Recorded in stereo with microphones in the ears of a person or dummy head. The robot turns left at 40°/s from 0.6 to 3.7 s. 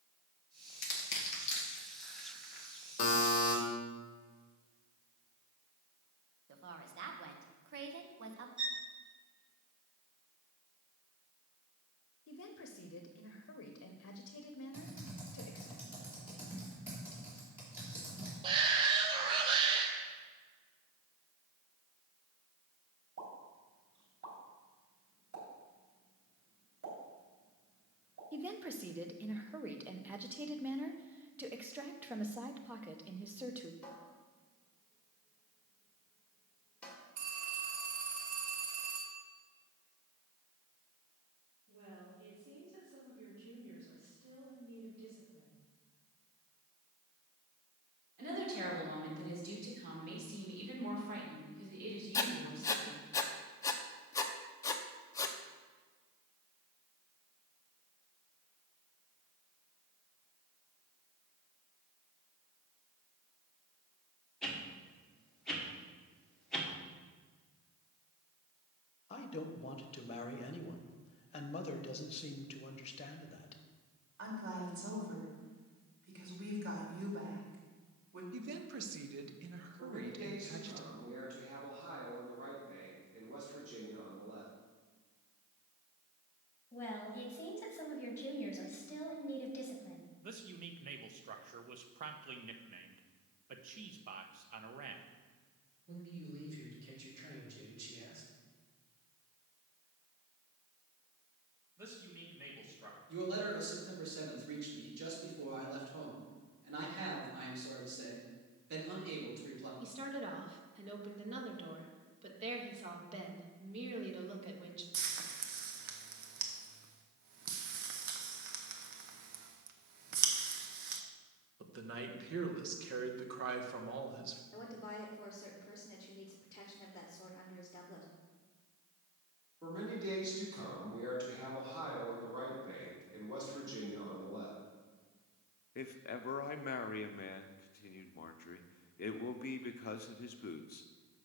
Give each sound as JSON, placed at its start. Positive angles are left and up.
{"t": 0.8, "sound": "crushing", "side_deg": 70, "distance_m": 2.0}
{"t": 3.0, "sound": "a buzzer", "side_deg": 40, "distance_m": 1.5}
{"t": 6.5, "sound": "a woman speaking", "side_deg": -60, "distance_m": 1.1}
{"t": 8.6, "sound": "a violin", "side_deg": -30, "distance_m": 3.0}
{"t": 12.3, "sound": "a woman speaking", "side_deg": 70, "distance_m": 0.7}
{"t": 14.7, "sound": "typing on a keyboard", "side_deg": -15, "distance_m": 3.0}
{"t": 18.4, "sound": "a shout", "side_deg": -30, "distance_m": 0.5}
{"t": 23.2, "sound": "a pop", "side_deg": -70, "distance_m": 3.5}
{"t": 28.3, "sound": "a woman speaking", "side_deg": -15, "distance_m": 0.8}
{"t": 33.8, "sound": "a cupboard door", "side_deg": 10, "distance_m": 1.9}
{"t": 37.2, "sound": "a phone ringing", "side_deg": -60, "distance_m": 3.0}
{"t": 41.7, "sound": "a woman speaking", "side_deg": -60, "distance_m": 3.5}
{"t": 48.2, "sound": "a woman speaking", "side_deg": -60, "distance_m": 4.0}
{"t": 52.1, "sound": "writing", "side_deg": 15, "distance_m": 0.6}
{"t": 64.4, "sound": "a whoosh", "side_deg": 0, "distance_m": 1.6}
{"t": 69.1, "sound": "a man speaking", "side_deg": 35, "distance_m": 1.1}
{"t": 74.2, "sound": "a woman speaking", "side_deg": -75, "distance_m": 3.0}
{"t": 78.3, "sound": "a woman speaking", "side_deg": -60, "distance_m": 1.1}
{"t": 79.8, "sound": "a man speaking", "side_deg": -45, "distance_m": 2.0}
{"t": 86.7, "sound": "a woman speaking", "side_deg": 15, "distance_m": 2.5}
{"t": 90.2, "sound": "a man speaking", "side_deg": -45, "distance_m": 0.8}
{"t": 95.9, "sound": "a man speaking", "side_deg": -55, "distance_m": 4.0}
{"t": 101.8, "sound": "a man speaking", "side_deg": -15, "distance_m": 2.5}
{"t": 103.1, "sound": "a man speaking", "side_deg": -60, "distance_m": 3.5}
{"t": 109.8, "sound": "a woman speaking", "side_deg": -40, "distance_m": 1.6}
{"t": 114.9, "sound": "frying", "side_deg": -55, "distance_m": 0.8}
{"t": 121.6, "sound": "a man speaking", "side_deg": -65, "distance_m": 1.3}
{"t": 124.5, "sound": "a woman speaking", "side_deg": 20, "distance_m": 1.2}
{"t": 129.6, "sound": "a man speaking", "side_deg": -30, "distance_m": 3.5}
{"t": 135.8, "sound": "a man speaking", "side_deg": 50, "distance_m": 0.5}